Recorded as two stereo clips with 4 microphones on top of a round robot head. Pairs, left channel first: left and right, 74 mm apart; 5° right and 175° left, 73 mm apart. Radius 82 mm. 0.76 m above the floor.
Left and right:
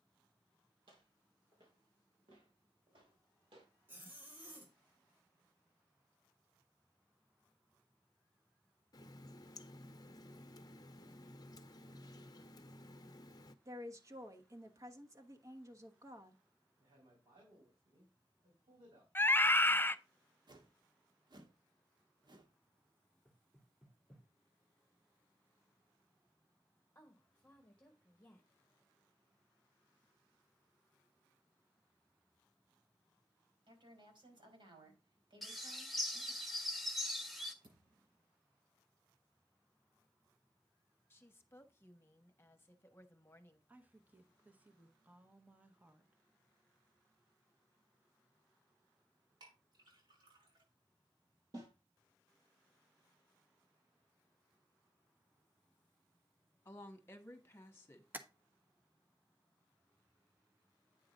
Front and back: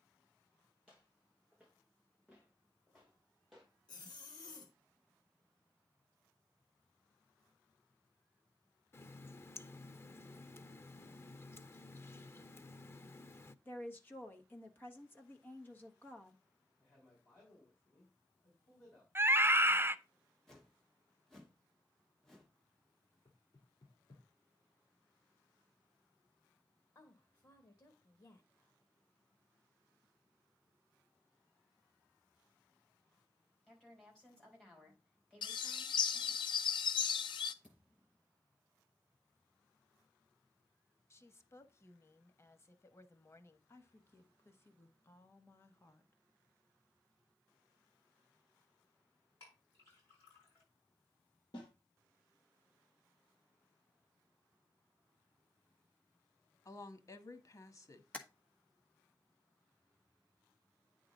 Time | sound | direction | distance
0.9 | footsteps | 90° right | 5.5 m
3.9 | a zipper | 25° right | 2 m
8.9 | a running tap | 50° left | 0.6 m
13.7 | a woman speaking | 60° right | 1.4 m
16.8 | a man speaking | 70° right | 3.5 m
19.1 | a scream | 135° left | 0.7 m
20.5 | a whoosh | 90° right | 1.5 m
23.2 | knocking | 5° right | 1.7 m
26.9 | a woman speaking | 20° left | 1.4 m
33.7 | a woman speaking | 85° right | 3.5 m
35.4 | a bird | straight ahead | 0.6 m
37.6 | a thud | 85° right | 6.5 m
41.1 | a woman speaking | 35° left | 1.2 m
43.7 | a woman speaking | 35° right | 1.2 m
49.4 | a clink | 65° right | 5 m
51.5 | a snare drum | 45° right | 3.5 m
56.6 | a woman speaking | 30° left | 1.5 m
58.1 | tapping | 55° right | 1.1 m